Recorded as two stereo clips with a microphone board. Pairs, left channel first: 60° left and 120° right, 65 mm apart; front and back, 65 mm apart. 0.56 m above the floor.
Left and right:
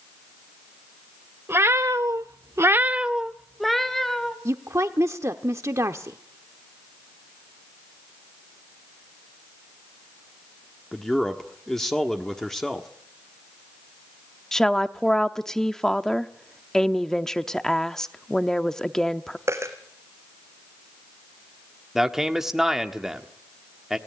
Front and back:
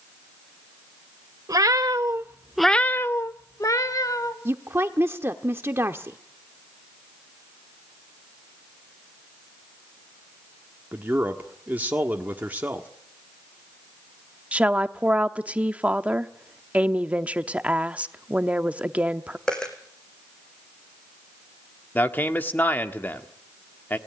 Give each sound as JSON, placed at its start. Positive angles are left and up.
{"t": 1.5, "sound": "a cat meowing", "azimuth_deg": -165, "distance_m": 1.3}
{"t": 4.5, "sound": "a woman speaking", "azimuth_deg": -140, "distance_m": 1.0}
{"t": 10.9, "sound": "a man speaking", "azimuth_deg": 140, "distance_m": 1.5}
{"t": 14.5, "sound": "a woman speaking", "azimuth_deg": 135, "distance_m": 0.8}
{"t": 19.5, "sound": "a dropped coin", "azimuth_deg": -80, "distance_m": 3.5}
{"t": 21.9, "sound": "a man speaking", "azimuth_deg": -40, "distance_m": 1.4}